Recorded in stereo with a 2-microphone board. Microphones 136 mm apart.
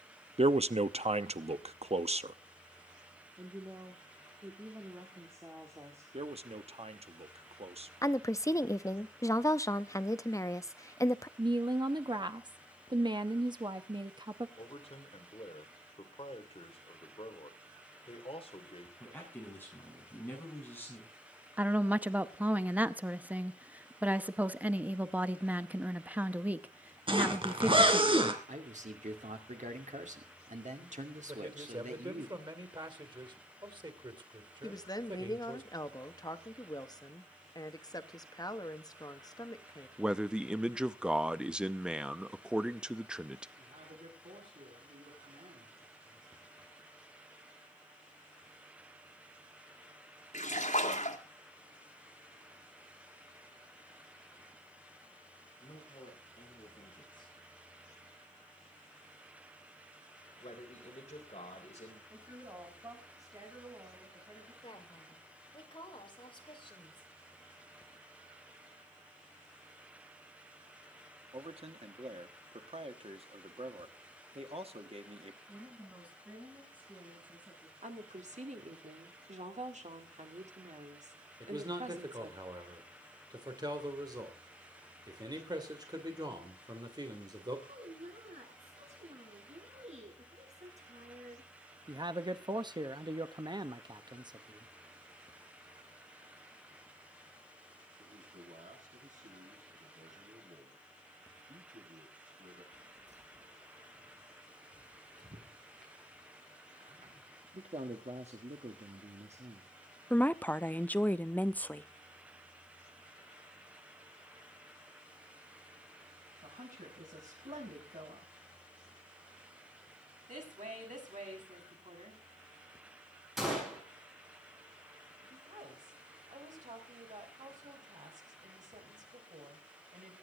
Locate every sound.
0.4 s a man speaking: 50° right (ahead or behind), 0.7 m
3.4 s a woman speaking: 20° right (ahead or behind), 2.0 m
6.1 s a man speaking: 50° right (ahead or behind), 1.0 m
8.0 s a woman speaking: 25° left (ahead or behind), 0.6 m
11.4 s a woman speaking: 35° right (ahead or behind), 0.7 m
14.6 s a man speaking: 45° left (ahead or behind), 2.5 m
19.0 s a man speaking: 15° left (ahead or behind), 7 m
21.6 s a woman speaking: 10° right (ahead or behind), 0.8 m
27.1 s a zipper: 40° right (ahead or behind), 2.5 m
28.5 s a man speaking: 65° right (ahead or behind), 2.5 m
31.3 s a man speaking: 35° right (ahead or behind), 2.5 m
34.6 s a woman speaking: 30° left (ahead or behind), 1.2 m
40.0 s a man speaking: 5° right (ahead or behind), 0.5 m
43.6 s a man speaking: 65° right (ahead or behind), 6 m
50.3 s a splash: 70° left (ahead or behind), 2.5 m
55.6 s a man speaking: 35° left (ahead or behind), 9.5 m
60.4 s a man speaking: 50° left (ahead or behind), 4 m
62.1 s a woman speaking: 25° right (ahead or behind), 5 m
64.6 s a woman speaking: 35° left (ahead or behind), 3 m
71.3 s a man speaking: 45° right (ahead or behind), 1.5 m
75.5 s a woman speaking: 10° right (ahead or behind), 7.5 m
77.8 s a woman speaking: 60° right (ahead or behind), 2 m
81.4 s a man speaking: 30° right (ahead or behind), 2.5 m
87.7 s a woman speaking: 60° right (ahead or behind), 9 m
91.9 s a man speaking: 30° right (ahead or behind), 0.7 m
98.0 s a man speaking: 70° right (ahead or behind), 9.5 m
102.7 s footsteps: 40° right (ahead or behind), 1.9 m; by 107.3 s 65° right (ahead or behind), 7 m
107.5 s a man speaking: 55° right (ahead or behind), 1.4 m
110.1 s a woman speaking: 15° left (ahead or behind), 0.5 m
116.4 s a woman speaking: 80° right, 5.5 m
120.3 s a woman speaking: 65° right (ahead or behind), 5.5 m
123.4 s a gunshot: centre (ahead or behind), 7.5 m
125.2 s a woman speaking: 70° right (ahead or behind), 5 m